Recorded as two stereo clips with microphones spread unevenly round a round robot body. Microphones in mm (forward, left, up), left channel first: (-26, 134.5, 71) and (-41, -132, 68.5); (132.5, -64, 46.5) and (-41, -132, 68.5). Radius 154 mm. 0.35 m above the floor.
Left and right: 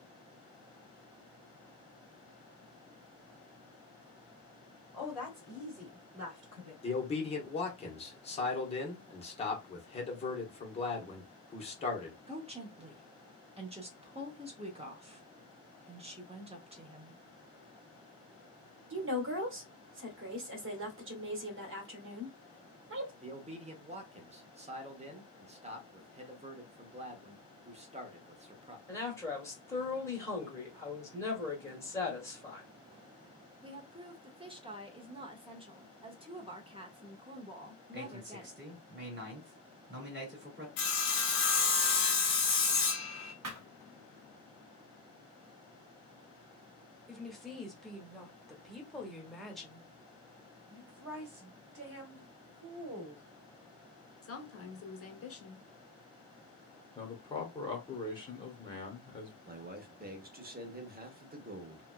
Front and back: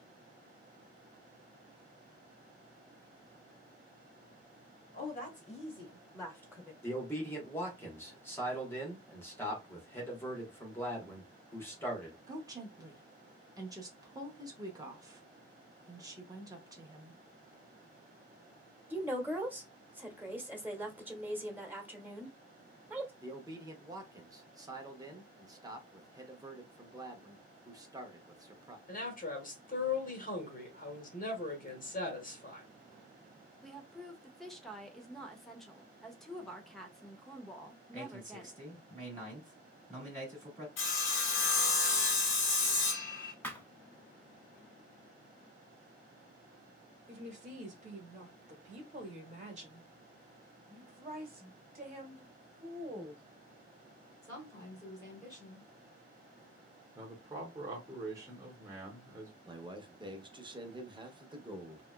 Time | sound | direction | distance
4.9 | a woman speaking | 15° left | 1.9 m
6.8 | a man speaking | 60° left | 1.3 m
12.3 | a woman speaking | 100° right | 0.8 m
18.9 | a woman speaking | 75° right | 1.4 m
23.2 | a man speaking | 95° right | 0.8 m
28.9 | a man speaking | 10° left | 1.5 m
33.6 | a woman speaking | 50° right | 0.9 m
37.9 | a man speaking | 115° right | 1.7 m
40.8 | sawing | 35° left | 1.0 m
43.4 | a thud | 60° right | 1.1 m
47.1 | a woman speaking | 175° left | 1.1 m
50.7 | a woman speaking | 120° right | 1.2 m
54.2 | a woman speaking | 85° left | 1.7 m
57.0 | a man speaking | 135° left | 1.0 m
59.5 | a man speaking | 100° right | 0.9 m